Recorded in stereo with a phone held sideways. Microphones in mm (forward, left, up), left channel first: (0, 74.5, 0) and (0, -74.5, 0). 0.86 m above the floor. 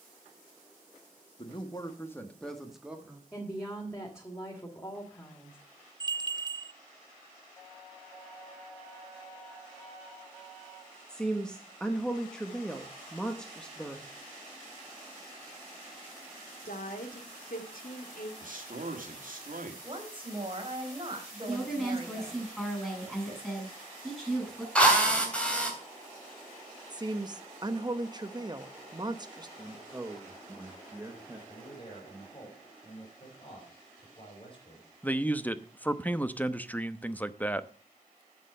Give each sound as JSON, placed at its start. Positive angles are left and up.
{"t": 1.4, "sound": "a man speaking", "side_deg": 35, "distance_m": 1.6}
{"t": 3.3, "sound": "a woman speaking", "side_deg": 20, "distance_m": 2.5}
{"t": 6.0, "sound": "a bell", "side_deg": -30, "distance_m": 0.6}
{"t": 11.1, "sound": "a woman speaking", "side_deg": 5, "distance_m": 1.2}
{"t": 16.6, "sound": "a woman speaking", "side_deg": 70, "distance_m": 2.0}
{"t": 18.4, "sound": "a man speaking", "side_deg": -65, "distance_m": 2.0}
{"t": 19.8, "sound": "a woman speaking", "side_deg": -35, "distance_m": 4.0}
{"t": 21.5, "sound": "a woman speaking", "side_deg": 0, "distance_m": 7.5}
{"t": 24.8, "sound": "a drill", "side_deg": 5, "distance_m": 3.5}
{"t": 26.9, "sound": "a woman speaking", "side_deg": -30, "distance_m": 1.0}
{"t": 29.6, "sound": "a man speaking", "side_deg": -15, "distance_m": 1.3}
{"t": 31.5, "sound": "a man speaking", "side_deg": 35, "distance_m": 5.5}
{"t": 35.0, "sound": "a man speaking", "side_deg": 10, "distance_m": 0.7}